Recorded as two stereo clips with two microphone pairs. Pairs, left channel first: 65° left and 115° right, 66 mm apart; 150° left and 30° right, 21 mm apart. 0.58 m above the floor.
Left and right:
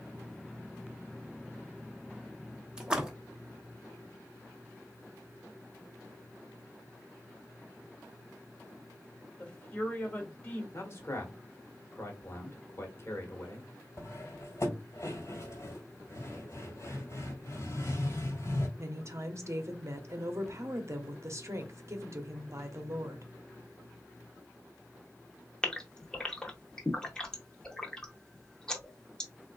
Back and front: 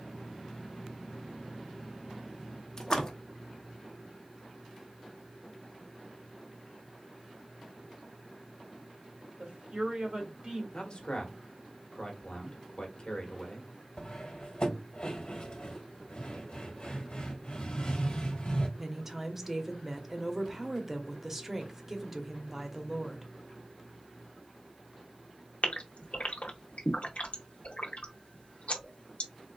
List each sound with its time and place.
2.8 s a splash: straight behind, 0.9 m
9.4 s a woman speaking: straight ahead, 2 m
10.7 s a man speaking: 110° left, 1.4 m
14.0 s cutlery clinking: 110° left, 1.5 m
18.8 s a woman speaking: 100° right, 0.9 m
25.6 s a gasp: 145° left, 0.9 m